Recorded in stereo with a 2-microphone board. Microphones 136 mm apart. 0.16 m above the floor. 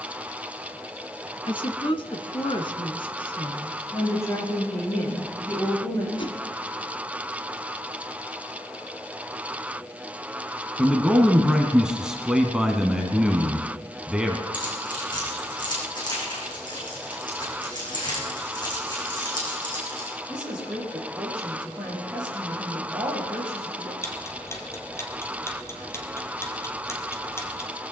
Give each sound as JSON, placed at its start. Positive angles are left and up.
{"t": 1.5, "sound": "a woman speaking", "side_deg": 40, "distance_m": 1.3}
{"t": 3.9, "sound": "a woman speaking", "side_deg": 20, "distance_m": 7.0}
{"t": 6.2, "sound": "a whoosh", "side_deg": 40, "distance_m": 1.5}
{"t": 10.8, "sound": "a man speaking", "side_deg": -5, "distance_m": 1.3}
{"t": 14.5, "sound": "keys jangling", "side_deg": 35, "distance_m": 6.0}
{"t": 20.3, "sound": "a woman speaking", "side_deg": -10, "distance_m": 7.0}
{"t": 24.0, "sound": "ticking", "side_deg": 20, "distance_m": 2.5}